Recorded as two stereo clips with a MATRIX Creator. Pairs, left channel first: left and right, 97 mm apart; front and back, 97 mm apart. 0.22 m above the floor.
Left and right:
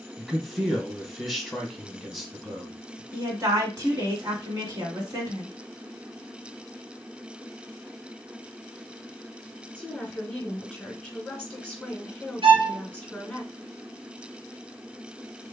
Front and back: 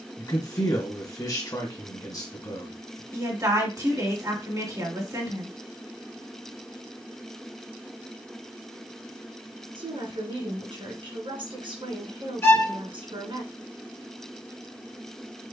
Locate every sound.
0.2 s a man speaking: straight ahead, 1.5 m
3.1 s a woman speaking: 140° right, 2.0 m
9.8 s a woman speaking: 170° left, 2 m
12.4 s a violin: 65° right, 1.2 m